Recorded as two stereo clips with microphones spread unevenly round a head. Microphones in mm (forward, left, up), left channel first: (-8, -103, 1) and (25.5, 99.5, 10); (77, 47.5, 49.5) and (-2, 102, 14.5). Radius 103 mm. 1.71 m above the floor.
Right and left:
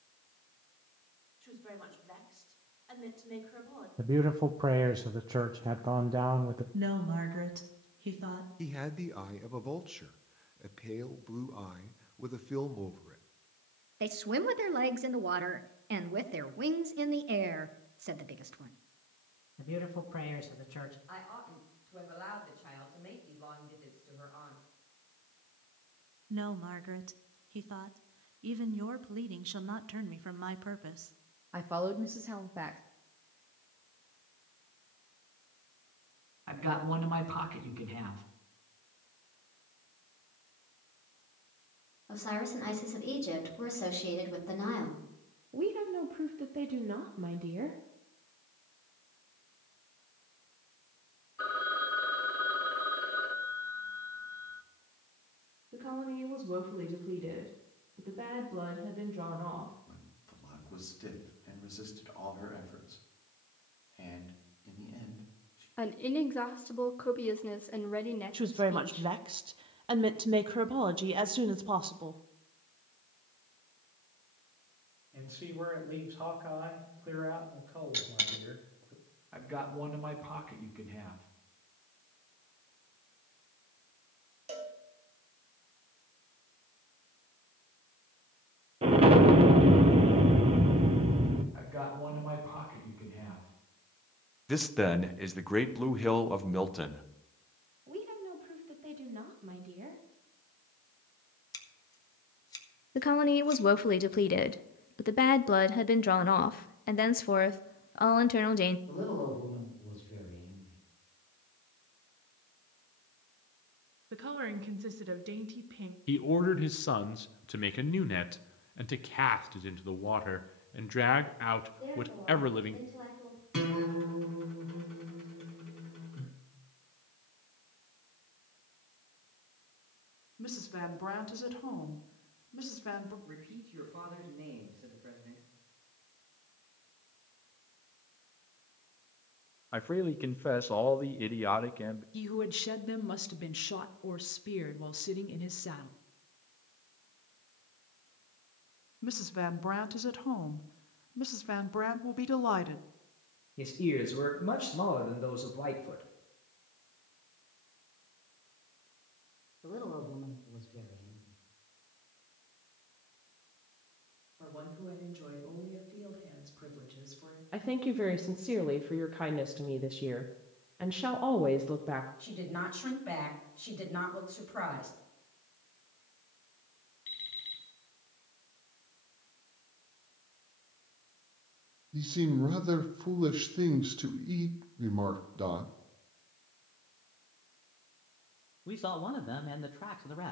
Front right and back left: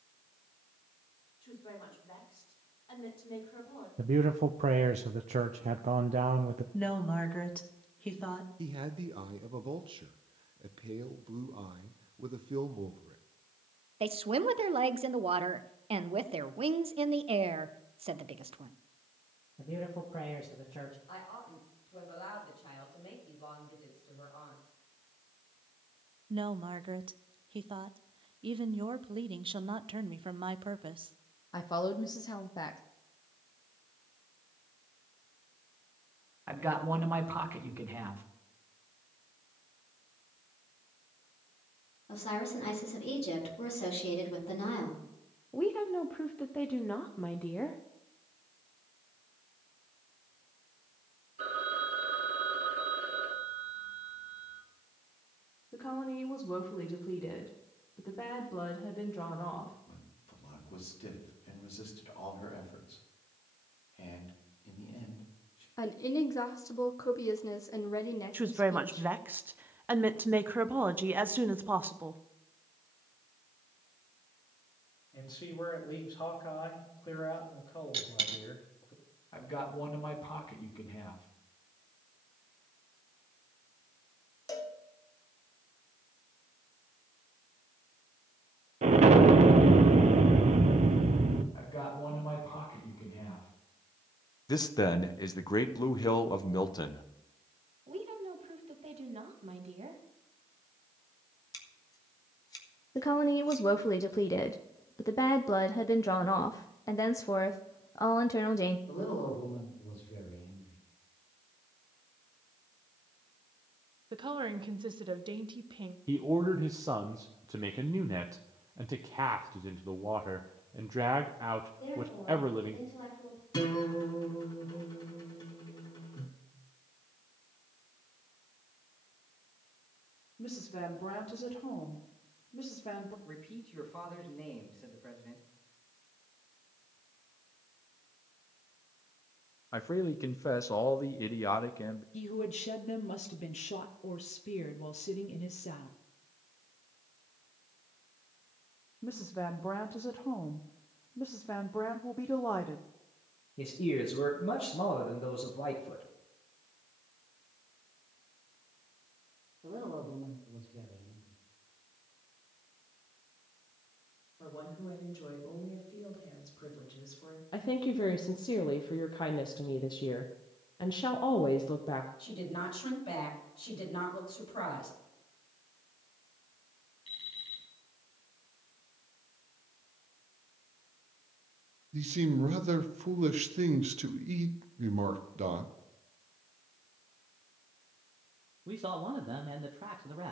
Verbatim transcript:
She was very much vexed and meant to make her blood. The beautiful prayers of the church had gone down with the... No, Margaret, he thought. He had the eye of a vulture, a pale blue eye with a film over it. They swim with their legs in the water and with their wings in the air, said the biggest one. The beautiful prayers of the church. I oughtn't to have allowed the child to make these long visits to her aunt. No, Margaret, he thought. Even your pleading shall not turn me from my purpose. I followed Missus Halifax. I've got one in my pocket you can have. Osiris and Isis of Egypt were associated with the Nile. We have no proof that they do not, my dear. The colony was woefully depleted, but the bad blood had been drawn off. When Falak was stiff and resisted all her efforts, and in the end... She... An inexhaustible copiousness and readiness. She was very much vexed and meant to make her apology as soon as possible. And see where it leaves Hawkeye? Clear out in the cold, my dear. I've got one in my pocket you can have. I've got one in my pocket you can have. This, then, is the great blue hill of Milton. We have no proof that they do not, my dear. The colony was woefully depleted, but the bad blood had been drawn off, and thenceforth all internal danger. The little old woman was very angry. The coloring consisted of dainty pink. He ordered his sons to make a new net and to cast it into the water and drag out Therefore, whatever living. Intellectual... Missus Van Brandt is at home. Missus Van Brandt. Repeat your father's name, said the president. I freely confess all the idiotic and... He who had shed them must have been shot or speared while sitting in his saddle. Missus Van Brandt is at home. Missus Van Brandt will be delighted. His ears were much smaller than those of Lightfoot. The little old woman was very angry. For one who had enjoyed only a field hand's privileges for... I thank you very sincerely for your kindness to me this year, and shall always look back. She did not shrink back. She did not look surprised. These seem rather foolish things to eat, remarked Dot. We saw one of them and the tracks of the rat.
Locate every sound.
1.4 s a woman speaking: 10° right, 5 m
4.0 s a man speaking: 150° left, 0.5 m
6.7 s a woman speaking: 40° left, 2.5 m
8.6 s a man speaking: 160° left, 0.5 m
14.0 s a woman speaking: 125° left, 0.7 m
19.6 s a man speaking: 85° right, 1.4 m
21.1 s a woman speaking: 15° right, 7 m
26.3 s a woman speaking: 110° left, 0.6 m
31.5 s a woman speaking: straight ahead, 0.7 m
36.5 s a man speaking: 75° left, 2 m
42.1 s a woman speaking: 20° right, 4 m
45.5 s a woman speaking: 30° left, 0.9 m
51.4 s a phone ringing: 175° right, 1.6 m
55.7 s a woman speaking: 25° left, 1.9 m
59.9 s a man speaking: 25° right, 4 m
65.8 s a woman speaking: 15° right, 0.9 m
68.3 s a woman speaking: 55° left, 0.6 m
75.1 s a man speaking: 5° left, 3 m
77.9 s a dropped coin: 145° left, 1.2 m
79.3 s a man speaking: 5° right, 2 m
84.5 s a cowbell: 20° left, 1.9 m
88.8 s an explosion: 140° left, 1.0 m
91.5 s a man speaking: 10° right, 6.5 m
94.5 s a man speaking: 10° right, 0.9 m
97.9 s a woman speaking: 140° left, 2 m
101.5 s scissors: 30° right, 1.3 m
103.0 s a woman speaking: 65° right, 0.6 m
108.9 s a woman speaking: 40° right, 4.5 m
114.1 s a woman speaking: 100° left, 0.9 m
116.1 s a man speaking: 140° right, 0.8 m
121.8 s a woman speaking: 20° right, 6.5 m
123.5 s a guitar: 5° right, 5 m
130.4 s a woman speaking: 80° right, 1.9 m
133.2 s a man speaking: 35° left, 2.5 m
139.7 s a man speaking: 20° right, 0.5 m
142.1 s a woman speaking: 60° right, 0.9 m
149.0 s a woman speaking: 105° right, 0.7 m
153.6 s a man speaking: 45° right, 1.4 m
159.6 s a woman speaking: 165° right, 1.9 m
164.4 s a woman speaking: 5° right, 5.5 m
167.5 s a woman speaking: 5° right, 0.9 m
172.2 s a woman speaking: 15° right, 7 m
177.1 s an alarm clock: 45° right, 6 m
181.9 s a man speaking: 150° left, 0.8 m
188.7 s a man speaking: 165° right, 0.8 m